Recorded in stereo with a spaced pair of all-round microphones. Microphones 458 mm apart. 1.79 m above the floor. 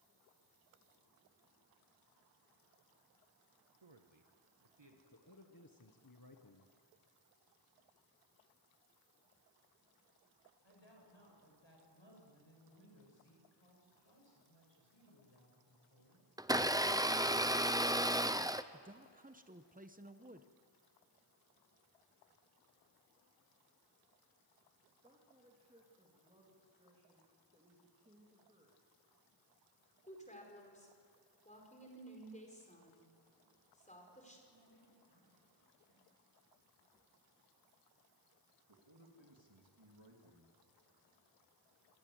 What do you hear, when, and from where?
3.8 s a man speaking: 75° right (ahead or behind), 1.0 m; by 5.0 s 65° right (ahead or behind), 2.5 m
5.1 s a man speaking: 50° left (ahead or behind), 1.5 m
10.6 s a woman speaking: 80° left, 7.5 m
16.4 s a blender: 10° right (ahead or behind), 0.6 m
18.7 s a man speaking: 20° right (ahead or behind), 0.7 m
25.0 s a woman speaking: 15° right (ahead or behind), 3 m
30.1 s a woman speaking: 15° left (ahead or behind), 5 m
34.5 s a woman speaking: 60° right (ahead or behind), 10 m
38.7 s a man speaking: 80° right, 3 m